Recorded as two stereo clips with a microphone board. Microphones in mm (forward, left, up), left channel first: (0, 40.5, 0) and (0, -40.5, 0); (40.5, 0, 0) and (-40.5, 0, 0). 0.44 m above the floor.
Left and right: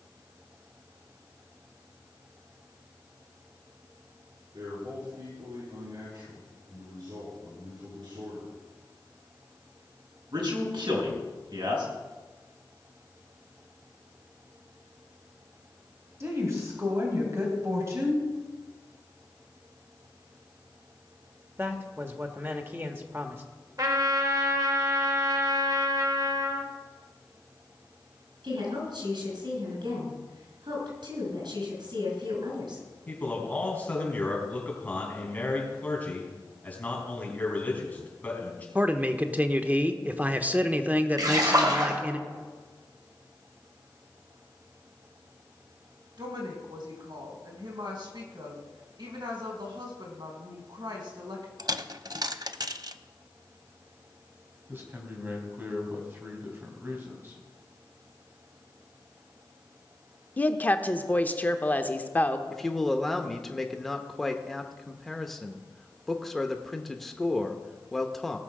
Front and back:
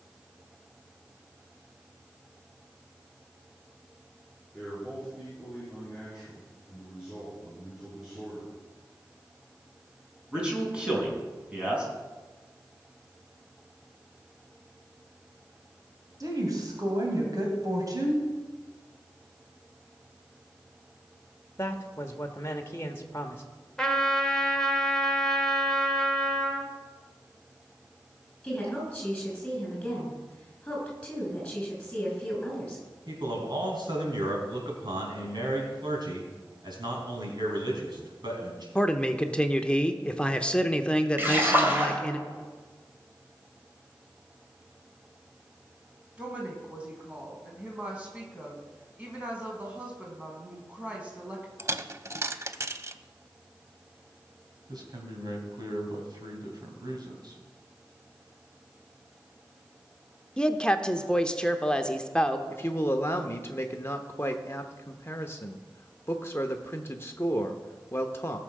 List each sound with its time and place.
4.5 s a man speaking: 95° right, 7 m
10.3 s a man speaking: 100° right, 4 m
16.2 s a woman speaking: 140° right, 3 m
21.6 s a man speaking: 40° right, 1.1 m
23.8 s a trumpet: 80° right, 1.5 m
28.4 s a woman speaking: 80° right, 5 m
33.1 s a man speaking: 160° left, 4 m
38.8 s a man speaking: 55° right, 0.8 m
41.2 s a splash: 120° right, 2 m
46.2 s a woman speaking: 105° right, 3.5 m
51.6 s a dropped coin: 125° right, 0.6 m
54.7 s a man speaking: 150° right, 3 m
60.4 s a woman speaking: 60° left, 0.8 m
62.5 s a man speaking: 5° left, 0.8 m